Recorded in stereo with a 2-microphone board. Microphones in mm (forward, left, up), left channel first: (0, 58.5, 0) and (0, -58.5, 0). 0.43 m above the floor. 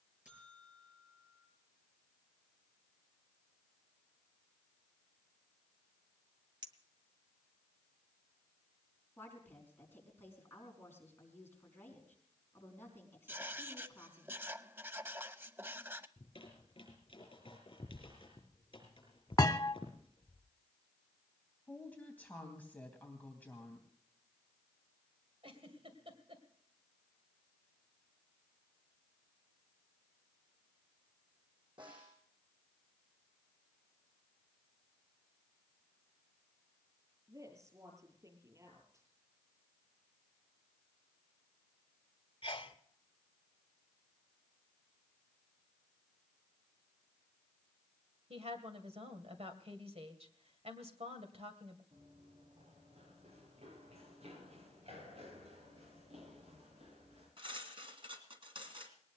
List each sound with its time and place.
0.2 s a buzzer: 10° right (ahead or behind), 7 m
6.6 s a clink: 40° right (ahead or behind), 1.2 m
9.2 s a woman speaking: 20° left (ahead or behind), 4.5 m
13.3 s writing: 20° right (ahead or behind), 0.5 m
16.2 s a squeak: 45° left (ahead or behind), 5 m
19.4 s a thud: 30° left (ahead or behind), 0.8 m
21.7 s a woman speaking: 15° left (ahead or behind), 3 m
25.4 s a giggle: 55° right (ahead or behind), 2.5 m
31.8 s a snare drum: 40° right (ahead or behind), 9 m
37.3 s a woman speaking: 30° right (ahead or behind), 8 m
42.4 s a sneeze: 50° left (ahead or behind), 1.4 m
48.3 s a woman speaking: 60° right (ahead or behind), 2.5 m
51.9 s running footsteps: 60° right (ahead or behind), 6 m
57.4 s cutlery clinking: 50° right (ahead or behind), 2 m